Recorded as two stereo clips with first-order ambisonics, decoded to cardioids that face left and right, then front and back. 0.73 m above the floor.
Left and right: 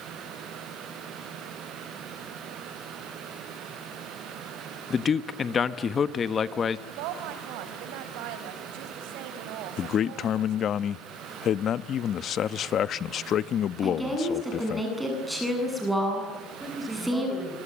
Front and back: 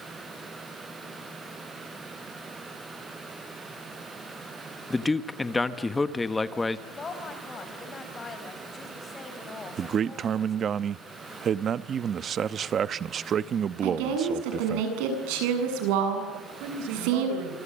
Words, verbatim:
The Duke and Don Quixote likewise. The great Tarmangani had not even the satisfaction of striking a blow in self-defense. I gazed at the naked, cheerless wall, seeing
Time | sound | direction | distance
4.9 | a man speaking | 65° left | 1.0 m
6.9 | a woman speaking | 70° right | 4.5 m
9.8 | a man speaking | 130° left | 0.7 m
13.8 | a woman speaking | straight behind | 8 m
16.3 | a woman speaking | 175° right | 4 m